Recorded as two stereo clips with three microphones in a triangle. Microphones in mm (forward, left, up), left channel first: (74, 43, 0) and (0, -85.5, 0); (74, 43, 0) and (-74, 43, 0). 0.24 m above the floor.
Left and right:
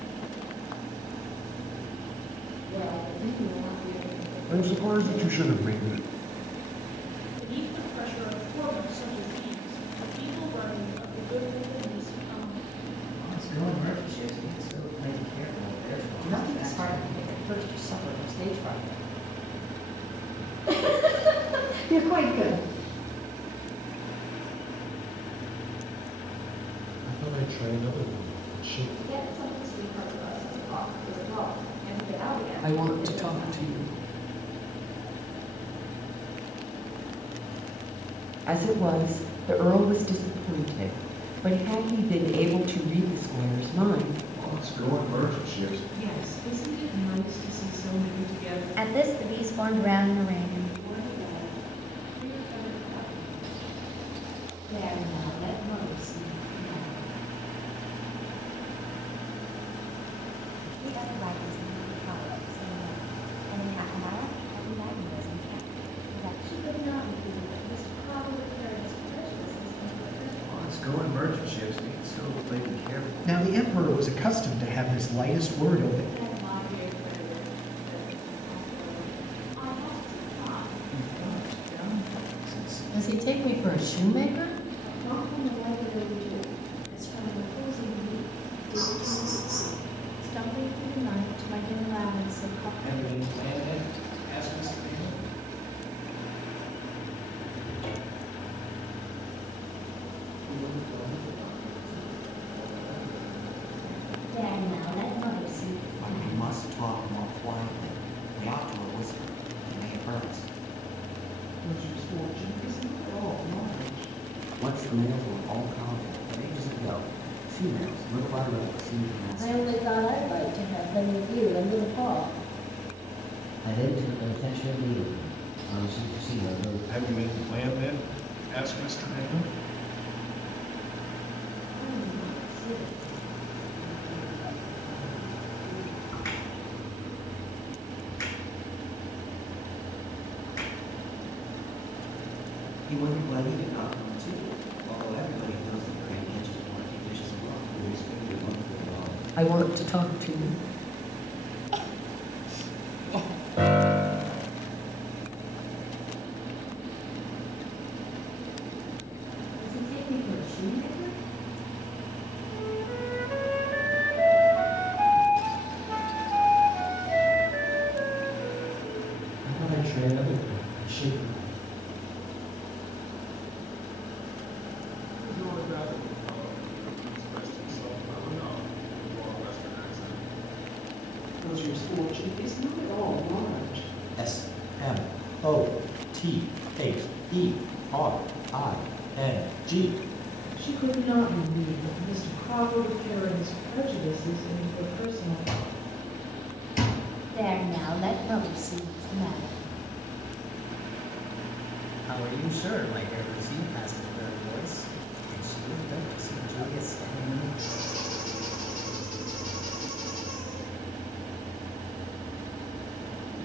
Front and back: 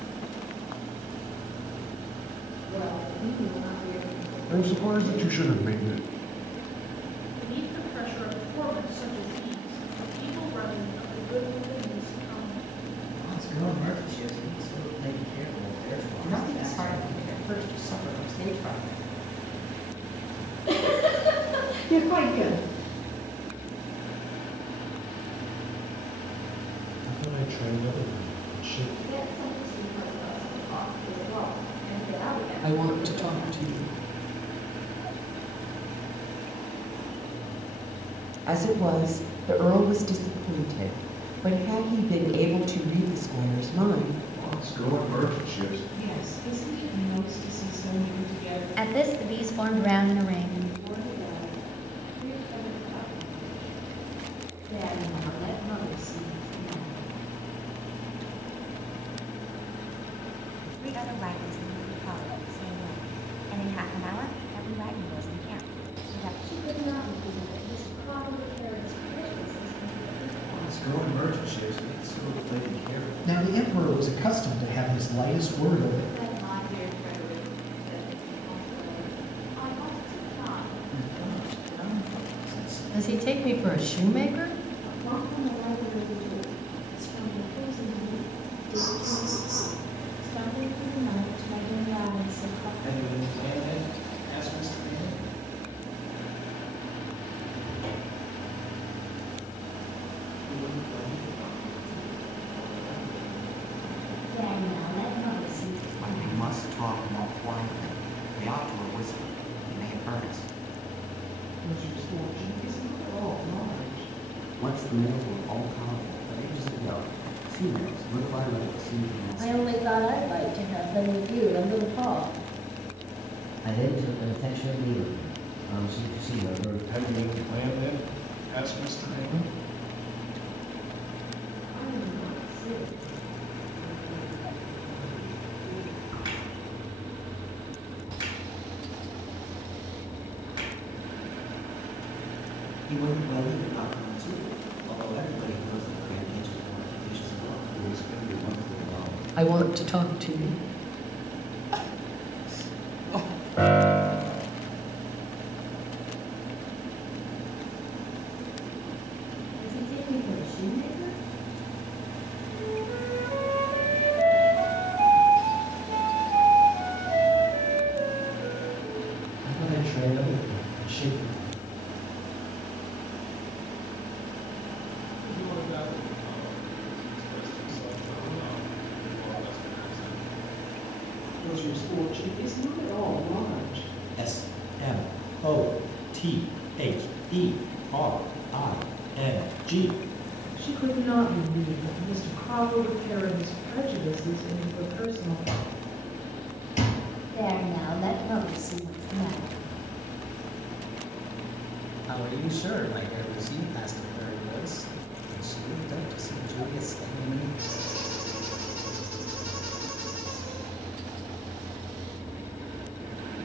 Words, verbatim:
I'm surprised that you should have made it. Beneath the pressure of performance such as these, the evil running of the good within us become weak. It's going emergency ships need still making careful of their response. Nothing is firing. At first you suffer from stage fright. You're quite good. I thought I tried another one. Shit. Get something to be part of us and talk to the wall and get out again. I want to talk to you. As it was, the Earl was disappointed, but had he been able to read the Squire's mind... Oh, it's going merchant ships. Yes, isn't it nice to see so many together? At this, the bees formed round in a ring. Then, now, let Mother see you. Three other wagons in the car at the same way, and in half an hour, every wagon was in camp. She could not believe that Mister Cottle would carry his prejudices into the form. Let's go in merchant ships, we can still play the carry. Now the Emperor was accustomed to have his lightest word obeyed. My dear Frederick, I must decline. Does he take me for a shoemaker? Not on the regular ritual. It's from the opposing league. Stumbling through the night to my dear lad and say, have you been playing it? Ask Mister Taylor. Daniel, let Mother see. When we must talk more quietly, we ought to have whispered. He may have heard us. Which is fortune is not all knowledge. Once the males were all powerful, but ages ago, females, little by little, seemed to master. I only thought I'd like to have them with you and little Paul. I then took an affectionate leave of him. I was to see her. Have you been playing then? Asked Mister Nayland. I am not serious. He wondered why he could not come too, although everybody knows that Crane catches more fishes alone. We spend your month with Mom. I want to talk to you. Roger's fortune is not at all large. S M O T H E R I N G. She could not believe that Mister Cropper would carry his prejudices into the personal. There now, let Mother see what's the matter. How are you sure, my dear Lucy? Asked a third voice, and she looked up to see Julia standing in the...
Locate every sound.
2.6 s a woman speaking: 140° right, 3 m; by 5.5 s 90° right, 2.5 m
4.5 s a man speaking: 65° right, 1.0 m
7.4 s a woman speaking: 75° right, 3 m
13.2 s a man speaking: 25° left, 4 m
16.2 s a man speaking: 80° right, 2.5 m
20.4 s a giggle: 50° right, 3 m
27.1 s a man speaking: 170° right, 2.5 m
29.0 s a woman speaking: 55° right, 2 m
32.6 s a woman speaking: 170° right, 1.2 m
38.5 s a woman speaking: 175° right, 1.0 m
44.3 s a man speaking: 80° right, 4 m
45.9 s a woman speaking: 20° right, 3.5 m
48.8 s a woman speaking: 75° right, 1.0 m
50.8 s a woman speaking: 130° right, 3.5 m
54.7 s a woman speaking: 60° left, 2.5 m
60.8 s a woman speaking: 90° right, 1.3 m
66.4 s a woman speaking: 50° left, 4.5 m
70.4 s a man speaking: 40° right, 3 m
73.2 s a man speaking: 20° right, 1.2 m
76.1 s a woman speaking: 75° right, 5 m
80.9 s a man speaking: 135° right, 2.5 m
82.9 s a woman speaking: 75° left, 1.2 m
84.8 s a woman speaking: 30° left, 3.5 m
88.7 s laughter: 150° right, 3 m
90.2 s a woman speaking: 155° left, 1.7 m
92.8 s a man speaking: 60° left, 4.5 m
97.7 s a cupboard door: 105° left, 3 m
100.5 s a man speaking: 105° right, 4 m
104.3 s a woman speaking: 35° left, 4.5 m
106.0 s a man speaking: 85° left, 1.9 m
111.6 s a woman speaking: 110° left, 2 m
114.6 s a man speaking: 55° right, 1.4 m
119.4 s a woman speaking: 100° left, 1.2 m
123.6 s a man speaking: 65° left, 1.5 m
126.9 s a man speaking: 145° left, 1.9 m
131.7 s a woman speaking: 90° right, 3 m
136.1 s a crack: 120° left, 3 m
142.9 s a man speaking: 35° left, 2.5 m
147.7 s a man speaking: 90° left, 4.5 m
149.4 s a woman speaking: 100° left, 0.9 m
151.7 s crying: 115° right, 0.5 m
153.6 s a piano: 70° right, 1.7 m
159.6 s a woman speaking: 40° left, 2 m
162.5 s a flute: 165° left, 1.0 m
169.4 s a man speaking: 95° right, 4.5 m
175.1 s a man speaking: 50° right, 2.5 m
181.4 s a woman speaking: 45° left, 4.5 m
184.2 s a man speaking: 5° left, 1.5 m
190.6 s a woman speaking: 75° left, 3 m
195.5 s an alarm clock: 40° left, 2 m
197.3 s a woman speaking: 40° right, 1.7 m
202.1 s a man speaking: 10° left, 1.0 m
207.6 s a squeak: 105° right, 4.5 m